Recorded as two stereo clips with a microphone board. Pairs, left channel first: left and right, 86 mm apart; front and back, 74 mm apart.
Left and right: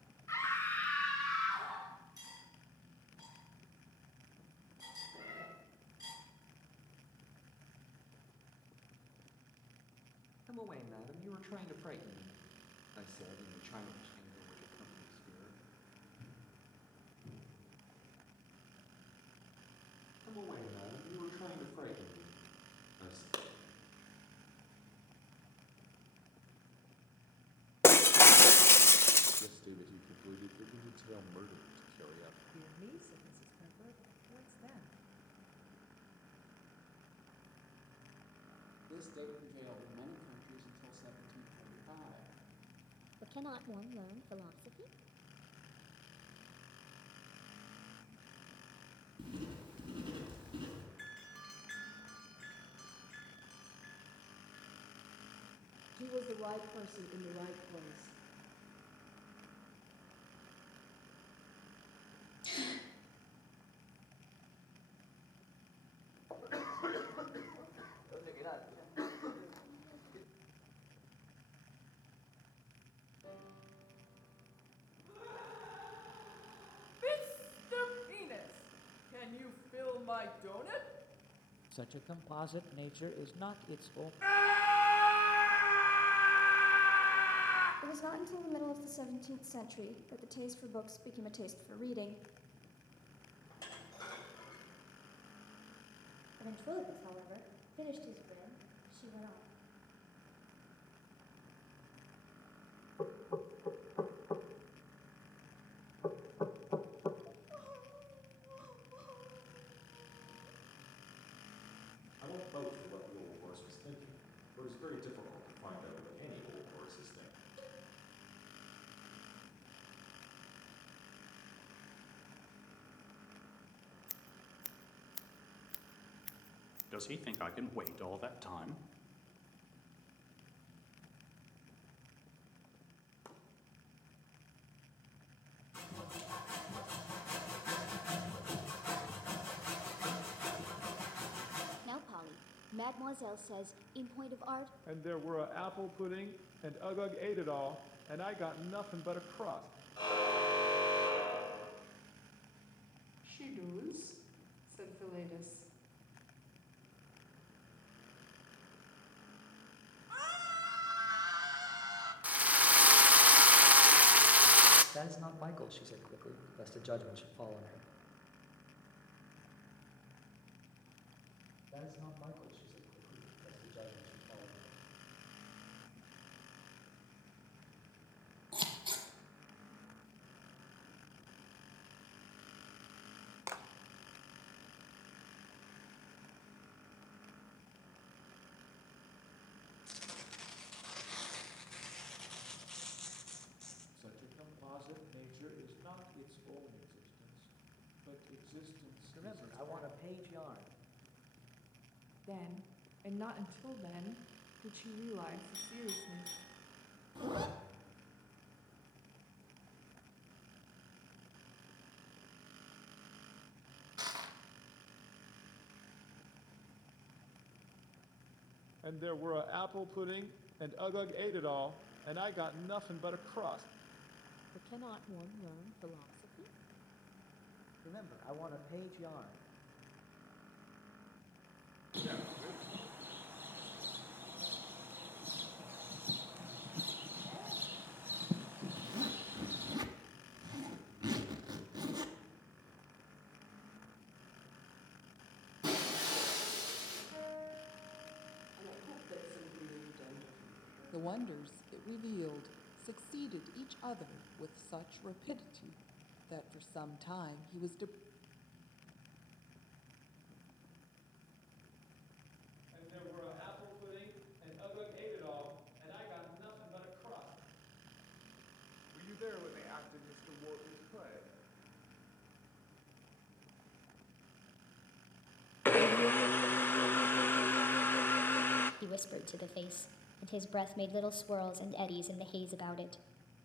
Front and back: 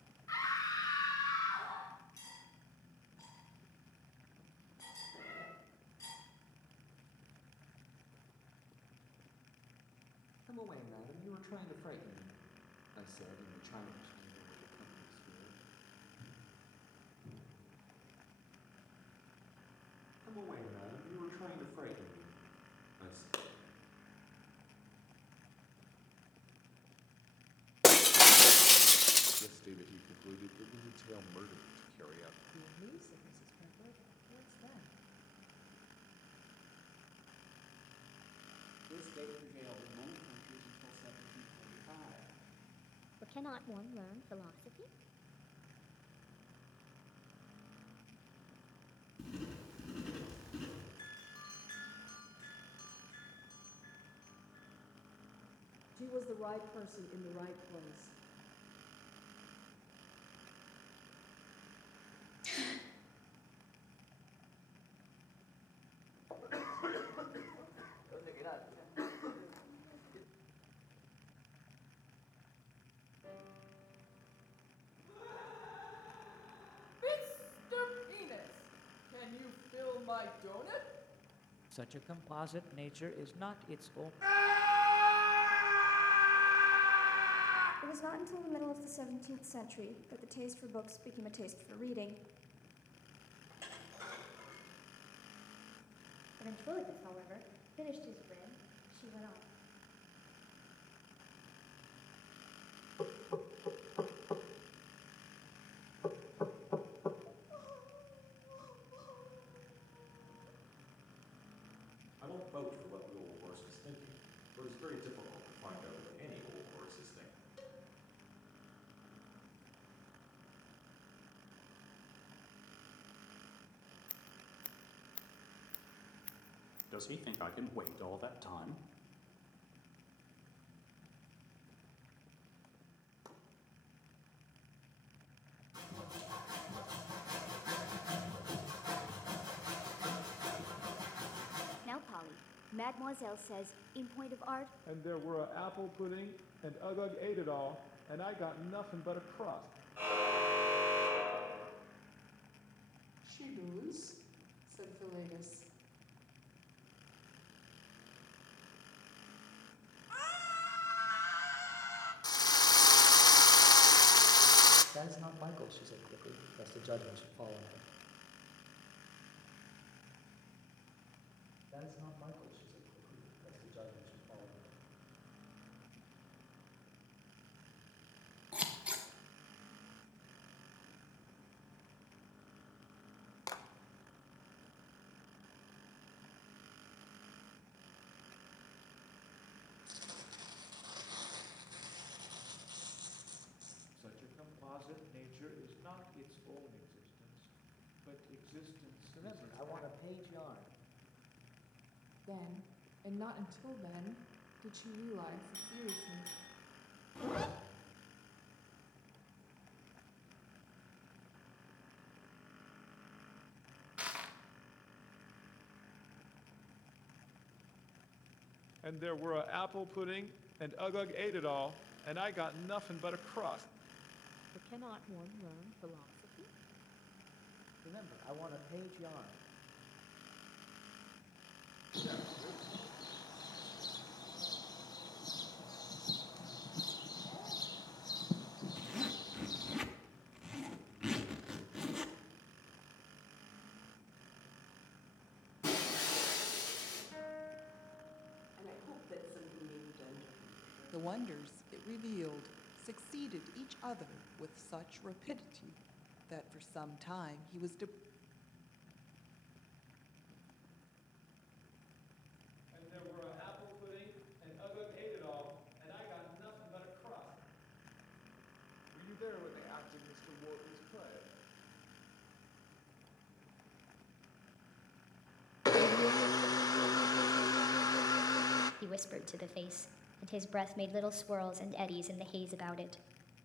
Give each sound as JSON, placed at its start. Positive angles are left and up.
{"t": 0.3, "sound": "a scream", "azimuth_deg": 40, "distance_m": 2.0}
{"t": 2.2, "sound": "cutlery clinking", "azimuth_deg": -45, "distance_m": 9.5}
{"t": 5.1, "sound": "a cat meowing", "azimuth_deg": -50, "distance_m": 3.0}
{"t": 10.5, "sound": "a man speaking", "azimuth_deg": 15, "distance_m": 2.5}
{"t": 16.2, "sound": "a thud", "azimuth_deg": 180, "distance_m": 3.5}
{"t": 20.2, "sound": "a man speaking", "azimuth_deg": 125, "distance_m": 3.5}
{"t": 23.3, "sound": "a clap", "azimuth_deg": -50, "distance_m": 1.4}
{"t": 27.8, "sound": "breaking glass", "azimuth_deg": 90, "distance_m": 0.6}
{"t": 29.4, "sound": "a man speaking", "azimuth_deg": -85, "distance_m": 1.0}
{"t": 32.5, "sound": "a woman speaking", "azimuth_deg": -25, "distance_m": 1.7}
{"t": 38.9, "sound": "a woman speaking", "azimuth_deg": -115, "distance_m": 2.5}
{"t": 43.2, "sound": "a woman speaking", "azimuth_deg": -75, "distance_m": 0.7}
{"t": 49.2, "sound": "writing", "azimuth_deg": -90, "distance_m": 4.5}
{"t": 51.0, "sound": "a doorbell", "azimuth_deg": -5, "distance_m": 4.0}
{"t": 56.0, "sound": "a woman speaking", "azimuth_deg": -55, "distance_m": 1.2}
{"t": 62.4, "sound": "a gasp", "azimuth_deg": 85, "distance_m": 3.0}
{"t": 66.3, "sound": "a cough", "azimuth_deg": 45, "distance_m": 0.8}
{"t": 73.2, "sound": "a piano", "azimuth_deg": 125, "distance_m": 3.0}
{"t": 75.0, "sound": "laughter", "azimuth_deg": -30, "distance_m": 8.0}
{"t": 77.0, "sound": "a shout", "azimuth_deg": 25, "distance_m": 1.6}
{"t": 81.7, "sound": "a man speaking", "azimuth_deg": 90, "distance_m": 0.7}
{"t": 84.2, "sound": "a scream", "azimuth_deg": 155, "distance_m": 3.5}
{"t": 87.8, "sound": "a woman speaking", "azimuth_deg": 50, "distance_m": 1.3}
{"t": 93.5, "sound": "dishes clattering", "azimuth_deg": 130, "distance_m": 4.5}
{"t": 96.4, "sound": "a woman speaking", "azimuth_deg": -105, "distance_m": 3.0}
{"t": 103.0, "sound": "knocking", "azimuth_deg": 50, "distance_m": 1.0}
{"t": 107.3, "sound": "crying", "azimuth_deg": -15, "distance_m": 1.7}
{"t": 112.2, "sound": "a man speaking", "azimuth_deg": 125, "distance_m": 4.0}
{"t": 117.6, "sound": "a cowbell", "azimuth_deg": -90, "distance_m": 3.5}
{"t": 124.1, "sound": "scissors", "azimuth_deg": 5, "distance_m": 0.8}
{"t": 126.9, "sound": "a man speaking", "azimuth_deg": 10, "distance_m": 1.5}
{"t": 133.2, "sound": "chopping", "azimuth_deg": 155, "distance_m": 2.0}
{"t": 135.7, "sound": "sawing", "azimuth_deg": 155, "distance_m": 6.5}
{"t": 141.8, "sound": "a woman speaking", "azimuth_deg": -65, "distance_m": 0.7}
{"t": 144.9, "sound": "a man speaking", "azimuth_deg": 0, "distance_m": 0.8}
{"t": 150.0, "sound": "a car horn", "azimuth_deg": 120, "distance_m": 4.0}
{"t": 153.2, "sound": "a woman speaking", "azimuth_deg": -160, "distance_m": 3.5}
{"t": 160.1, "sound": "a scream", "azimuth_deg": -50, "distance_m": 2.0}
{"t": 162.2, "sound": "a drill", "azimuth_deg": -20, "distance_m": 0.6}
{"t": 164.9, "sound": "a man speaking", "azimuth_deg": 170, "distance_m": 1.9}
{"t": 171.7, "sound": "a man speaking", "azimuth_deg": 130, "distance_m": 6.5}
{"t": 178.5, "sound": "scissors", "azimuth_deg": -105, "distance_m": 1.7}
{"t": 183.5, "sound": "a clap", "azimuth_deg": -35, "distance_m": 1.0}
{"t": 189.9, "sound": "tearing paper", "azimuth_deg": 175, "distance_m": 1.3}
{"t": 194.0, "sound": "a man speaking", "azimuth_deg": -105, "distance_m": 3.0}
{"t": 199.2, "sound": "a man speaking", "azimuth_deg": -25, "distance_m": 1.7}
{"t": 202.2, "sound": "a woman speaking", "azimuth_deg": -160, "distance_m": 1.6}
{"t": 205.5, "sound": "a clink", "azimuth_deg": -55, "distance_m": 7.5}
{"t": 207.2, "sound": "a zipper", "azimuth_deg": -75, "distance_m": 1.5}
{"t": 214.0, "sound": "crushing", "azimuth_deg": -110, "distance_m": 1.1}
{"t": 218.8, "sound": "a man speaking", "azimuth_deg": -90, "distance_m": 0.6}
{"t": 224.5, "sound": "a woman speaking", "azimuth_deg": 110, "distance_m": 0.7}
{"t": 227.8, "sound": "a man speaking", "azimuth_deg": 140, "distance_m": 1.2}
{"t": 231.9, "sound": "a bird", "azimuth_deg": -25, "distance_m": 0.8}
{"t": 238.8, "sound": "a zipper", "azimuth_deg": -100, "distance_m": 1.2}
{"t": 245.6, "sound": "breaking glass", "azimuth_deg": -50, "distance_m": 9.5}
{"t": 247.1, "sound": "a guitar", "azimuth_deg": -75, "distance_m": 3.5}
{"t": 248.6, "sound": "a woman speaking", "azimuth_deg": -65, "distance_m": 4.5}
{"t": 250.9, "sound": "a woman speaking", "azimuth_deg": 85, "distance_m": 0.8}
{"t": 262.7, "sound": "a man speaking", "azimuth_deg": -55, "distance_m": 9.0}
{"t": 268.9, "sound": "a woman speaking", "azimuth_deg": -25, "distance_m": 2.0}
{"t": 275.6, "sound": "a blender", "azimuth_deg": 25, "distance_m": 0.7}
{"t": 278.8, "sound": "a woman speaking", "azimuth_deg": 100, "distance_m": 0.9}